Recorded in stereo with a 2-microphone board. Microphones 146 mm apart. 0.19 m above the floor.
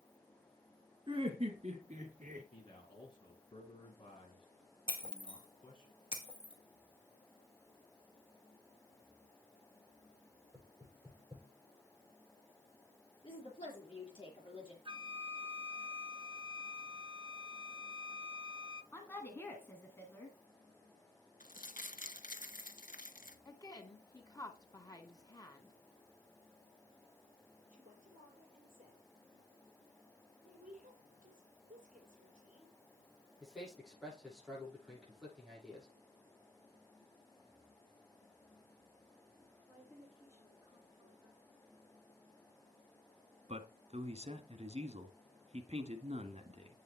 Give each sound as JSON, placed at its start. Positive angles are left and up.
{"t": 1.1, "sound": "laughter", "side_deg": -35, "distance_m": 2.5}
{"t": 2.5, "sound": "a man speaking", "side_deg": 35, "distance_m": 3.0}
{"t": 4.9, "sound": "breaking glass", "side_deg": 35, "distance_m": 2.5}
{"t": 10.5, "sound": "knocking", "side_deg": -15, "distance_m": 9.0}
{"t": 13.2, "sound": "a woman speaking", "side_deg": 35, "distance_m": 5.0}
{"t": 14.8, "sound": "a flute", "side_deg": -35, "distance_m": 0.7}
{"t": 18.9, "sound": "a woman speaking", "side_deg": 15, "distance_m": 2.0}
{"t": 21.4, "sound": "crumpling", "side_deg": 65, "distance_m": 1.5}
{"t": 23.4, "sound": "a woman speaking", "side_deg": 25, "distance_m": 1.7}
{"t": 27.7, "sound": "a woman speaking", "side_deg": -60, "distance_m": 6.5}
{"t": 33.4, "sound": "a man speaking", "side_deg": 0, "distance_m": 7.5}
{"t": 39.7, "sound": "a woman speaking", "side_deg": -15, "distance_m": 9.0}
{"t": 43.5, "sound": "a man speaking", "side_deg": -45, "distance_m": 1.4}